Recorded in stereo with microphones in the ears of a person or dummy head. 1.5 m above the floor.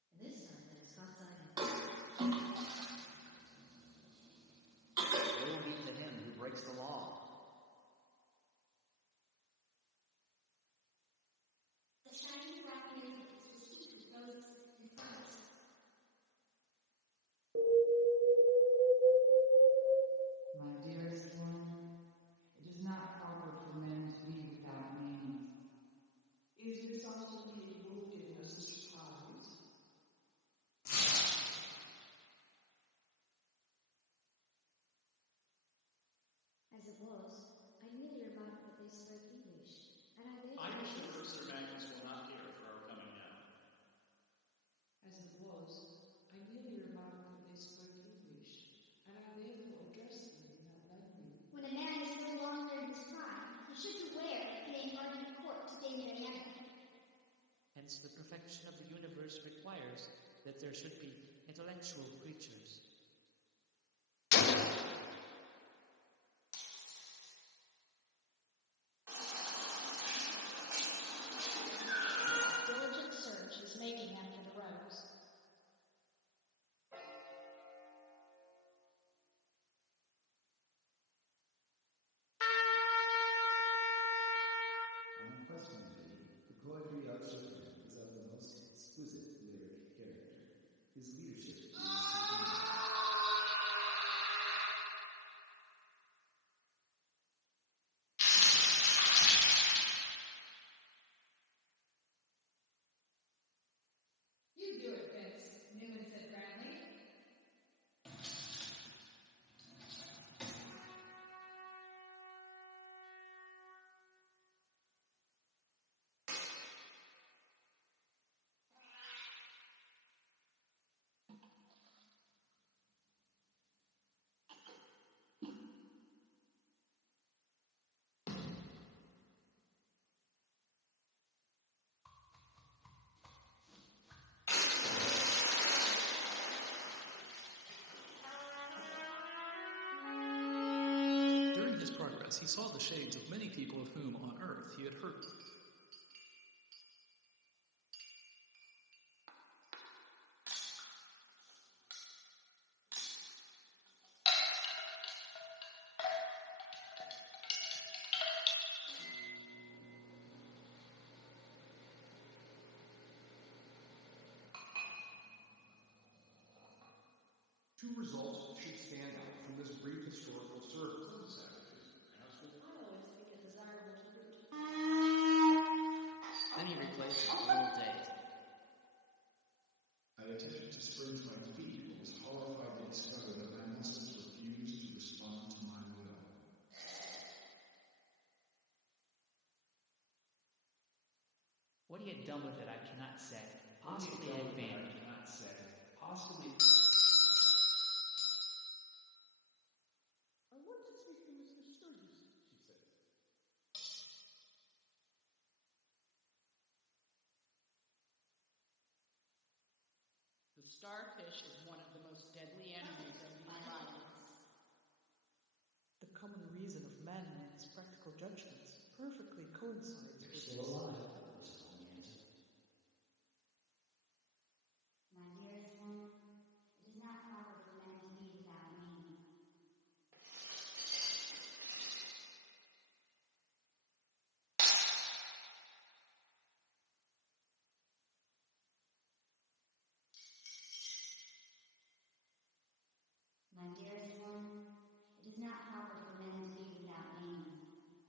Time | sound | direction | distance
0.1 | a woman speaking | 20° right (ahead or behind) | 2 m
1.6 | a toilet flushing | 25° right (ahead or behind) | 0.8 m
5.3 | a man speaking | 15° right (ahead or behind) | 0.8 m
12.0 | a woman speaking | 60° right (ahead or behind) | 3 m
15.0 | a gunshot | 80° left | 1.8 m
17.6 | an alarm | 50° right (ahead or behind) | 1.4 m
20.5 | a woman speaking | 80° right | 1.1 m
26.6 | a woman speaking | 30° left (ahead or behind) | 3 m
30.9 | tearing paper | 45° left (ahead or behind) | 1.1 m
36.7 | a woman speaking | 60° left (ahead or behind) | 0.8 m
40.6 | a man speaking | 50° left (ahead or behind) | 1.4 m
45.0 | a woman speaking | 50° left (ahead or behind) | 1.9 m
51.5 | a woman speaking | 65° left (ahead or behind) | 0.9 m
57.8 | a man speaking | 80° right | 0.7 m
64.3 | a gunshot | 55° left (ahead or behind) | 0.6 m
66.5 | a dropped coin | 65° left (ahead or behind) | 1.8 m
69.1 | a baby crying | 10° right (ahead or behind) | 1.8 m
72.7 | a woman speaking | 25° left (ahead or behind) | 1.1 m
76.9 | a piano | 5° right (ahead or behind) | 1.0 m
82.4 | a trumpet | 65° left (ahead or behind) | 0.6 m
85.2 | a man speaking | 50° right (ahead or behind) | 1.1 m
91.7 | a scream | 60° right (ahead or behind) | 3 m
98.2 | crumpling | 45° left (ahead or behind) | 1.3 m
104.6 | a woman speaking | 35° left (ahead or behind) | 1.5 m
108.0 | a drawer | 5° left (ahead or behind) | 1.5 m
110.7 | a trumpet | 50° right (ahead or behind) | 3 m
116.3 | a clap | 50° right (ahead or behind) | 1.6 m
118.7 | a cat meowing | 20° right (ahead or behind) | 2.5 m
121.3 | a toilet flushing | 35° right (ahead or behind) | 0.5 m
128.3 | a thud | 35° left (ahead or behind) | 1.9 m
132.1 | a whoosh | centre (ahead or behind) | 1.0 m
134.5 | a splash | 20° left (ahead or behind) | 2.5 m
138.2 | a trumpet | 10° left (ahead or behind) | 1.6 m
139.9 | a violin | 45° left (ahead or behind) | 1.3 m
141.5 | a man speaking | 85° right | 0.6 m
145.2 | a clink | 50° right (ahead or behind) | 0.8 m
150.5 | a camera shutter | 10° right (ahead or behind) | 1.2 m
154.2 | a chime | 30° left (ahead or behind) | 0.9 m
158.8 | a microwave | 25° left (ahead or behind) | 2.5 m
164.5 | dishes clattering | 20° right (ahead or behind) | 0.9 m
167.8 | a man speaking | 70° right (ahead or behind) | 0.7 m
171.0 | a man speaking | 30° left (ahead or behind) | 1.1 m
172.6 | a woman speaking | 30° right (ahead or behind) | 1.4 m
174.5 | a shout | 60° right (ahead or behind) | 0.7 m
176.6 | a man speaking | 50° left (ahead or behind) | 0.8 m
180.2 | a man speaking | 70° right (ahead or behind) | 1.7 m
186.7 | a squeak | 65° right (ahead or behind) | 2 m
191.9 | a man speaking | 5° left (ahead or behind) | 0.8 m
193.8 | a man speaking | 35° left (ahead or behind) | 1.3 m
196.6 | a doorbell | 70° left (ahead or behind) | 1.5 m
200.5 | a man speaking | 25° left (ahead or behind) | 0.6 m
203.7 | cutlery clinking | 25° left (ahead or behind) | 1.8 m
210.6 | a woman speaking | 5° left (ahead or behind) | 0.8 m
212.8 | a woman speaking | 25° right (ahead or behind) | 2.5 m
216.0 | a woman speaking | 30° right (ahead or behind) | 0.5 m
220.2 | a man speaking | 15° right (ahead or behind) | 1.6 m
225.1 | a woman speaking | 25° left (ahead or behind) | 3 m
230.1 | dishes clattering | 15° right (ahead or behind) | 1.5 m
234.6 | breaking glass | 50° right (ahead or behind) | 1.5 m
240.1 | keys jangling | 55° left (ahead or behind) | 2 m
243.5 | a woman speaking | 35° right (ahead or behind) | 2 m